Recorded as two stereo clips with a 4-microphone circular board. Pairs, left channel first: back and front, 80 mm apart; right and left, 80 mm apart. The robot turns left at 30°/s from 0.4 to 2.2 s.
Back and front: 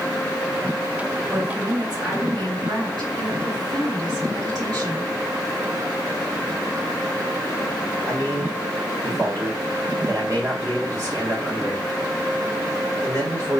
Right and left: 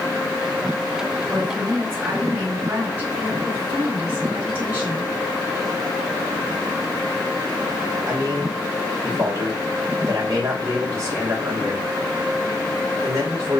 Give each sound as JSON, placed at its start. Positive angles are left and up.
{"t": 1.3, "sound": "a woman speaking", "azimuth_deg": 55, "distance_m": 2.5}
{"t": 8.1, "sound": "a man speaking", "azimuth_deg": 40, "distance_m": 1.5}